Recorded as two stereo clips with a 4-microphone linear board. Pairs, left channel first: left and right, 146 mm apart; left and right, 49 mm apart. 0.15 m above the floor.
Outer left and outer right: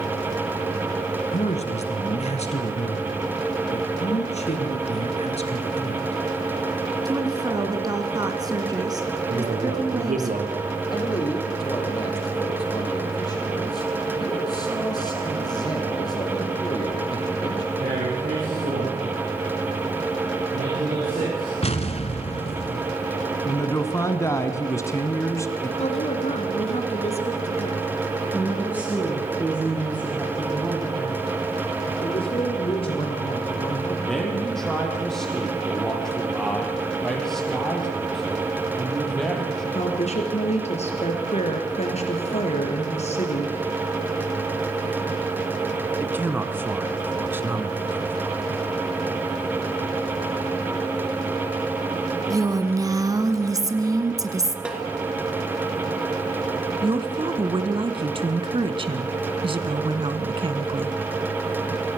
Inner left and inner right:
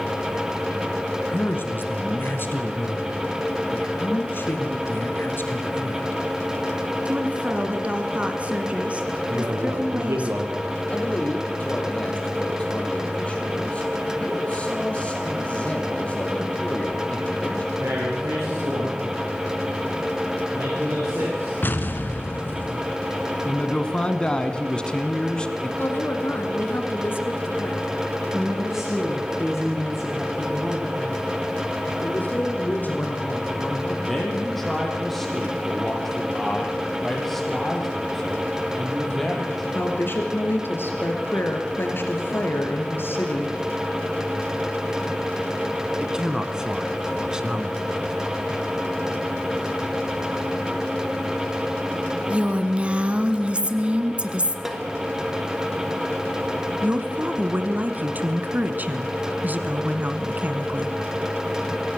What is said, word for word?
Yours is the master world. How should you be asking for help? To and fro the dull thought centers, with driven waves. I believe what When the Dauphin died, he was ten years old. Another sleep is invincible to the water. Then he tried to escape the watchful eye by disguising himself under advantage. How Bishop Mellitus by prayer quenched the fire in his city. It cannot fly, Oxnam. You're now listening to this. Your father would like you to encourage him, Isabel went on mechanically.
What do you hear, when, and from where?
1.3 s a man speaking: 50° left (ahead or behind), 2.5 m
7.0 s a woman speaking: 25° right (ahead or behind), 2.5 m
9.3 s a man speaking: 65° right (ahead or behind), 3.5 m
10.9 s a man speaking: 30° left (ahead or behind), 4 m
17.8 s a man speaking: 70° right (ahead or behind), 8.5 m
21.6 s an explosion: 45° left (ahead or behind), 1.4 m
23.4 s a man speaking: 20° left (ahead or behind), 1.4 m
25.8 s a woman speaking: 45° left (ahead or behind), 2.5 m
28.3 s a woman speaking: 15° right (ahead or behind), 7.5 m
32.0 s a man speaking: 40° left (ahead or behind), 5 m
34.0 s a man speaking: centre (ahead or behind), 5 m
39.8 s a woman speaking: 50° left (ahead or behind), 3.5 m
46.0 s a man speaking: 15° right (ahead or behind), 1.3 m
52.3 s a woman speaking: 25° right (ahead or behind), 1.4 m
54.6 s a snare drum: 5° right (ahead or behind), 2 m
56.8 s a woman speaking: 35° right (ahead or behind), 1.3 m